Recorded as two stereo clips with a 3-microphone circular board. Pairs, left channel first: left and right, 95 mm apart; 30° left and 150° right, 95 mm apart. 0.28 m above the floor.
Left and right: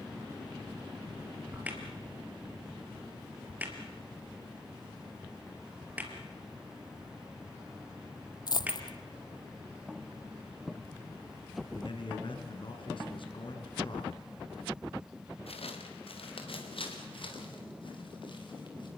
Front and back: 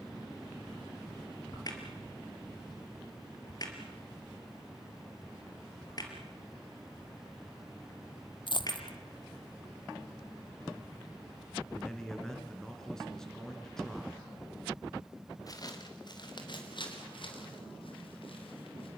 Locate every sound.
1.5 s a crack: 15° right, 3.5 m
8.5 s a dropped coin: 50° left, 0.5 m
11.7 s a man speaking: 115° left, 3.5 m
15.5 s footsteps: 80° left, 3 m; by 18.9 s 55° left, 6.5 m